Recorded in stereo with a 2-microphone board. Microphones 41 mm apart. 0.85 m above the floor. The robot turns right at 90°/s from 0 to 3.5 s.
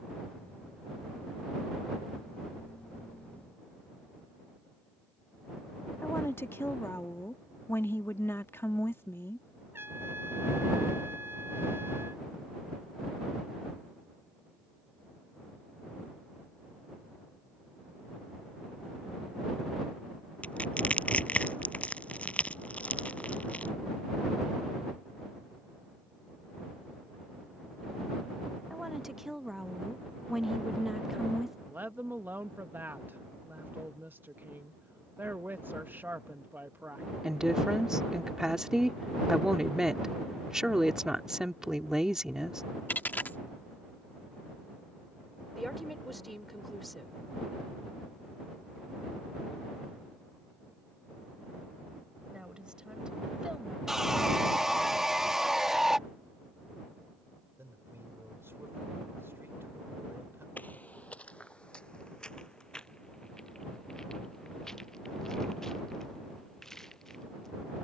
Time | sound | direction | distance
6.0 | a woman speaking | 75° left (ahead or behind) | ?
9.7 | a trumpet | 65° right (ahead or behind) | ?
20.4 | crushing | 30° left (ahead or behind) | ?
28.7 | a woman speaking | 10° right (ahead or behind) | ?
31.7 | a woman speaking | 50° right (ahead or behind) | ?
37.2 | a woman speaking | 15° right (ahead or behind) | ?
42.9 | a dropped coin | 50° left (ahead or behind) | ?
45.6 | a woman speaking | centre (ahead or behind) | ?
52.3 | a woman speaking | 20° right (ahead or behind) | ?
53.9 | sawing | 10° right (ahead or behind) | ?
57.6 | a man speaking | 80° right | ?
60.6 | footsteps | 45° left (ahead or behind) | ?